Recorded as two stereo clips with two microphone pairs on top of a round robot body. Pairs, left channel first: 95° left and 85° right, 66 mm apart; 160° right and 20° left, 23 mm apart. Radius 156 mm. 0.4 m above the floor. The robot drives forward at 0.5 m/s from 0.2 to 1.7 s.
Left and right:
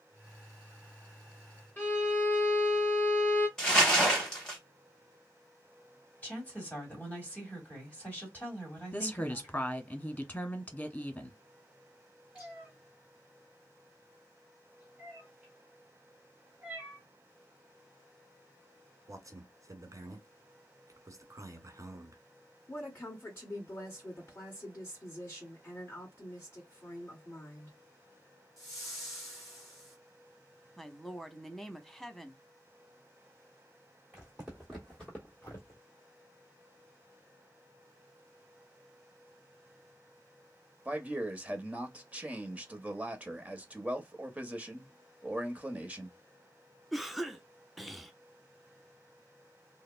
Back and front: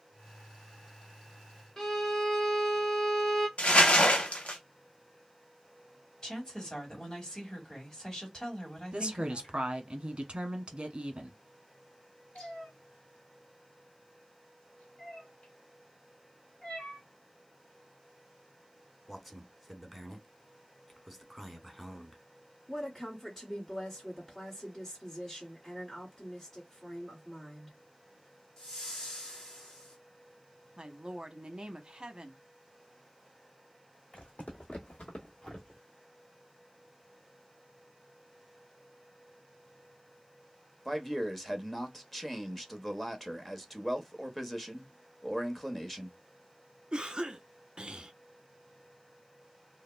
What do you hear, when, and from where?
1.8 s a violin: 145° left, 1.5 m
3.6 s crumpling: straight behind, 0.7 m
6.2 s a woman speaking: 155° left, 1.7 m
8.9 s a woman speaking: 50° left, 0.9 m
12.3 s a cat meowing: 160° right, 1.8 m
19.1 s a man speaking: 95° right, 1.2 m
22.7 s a woman speaking: 140° left, 1.4 m
28.6 s a whoosh: 170° right, 1.5 m
30.8 s a woman speaking: 20° left, 0.8 m
34.1 s footsteps: 165° right, 1.6 m; by 35.8 s 120° left, 0.7 m
40.9 s a man speaking: 135° right, 1.0 m
46.9 s a cough: 5° left, 0.8 m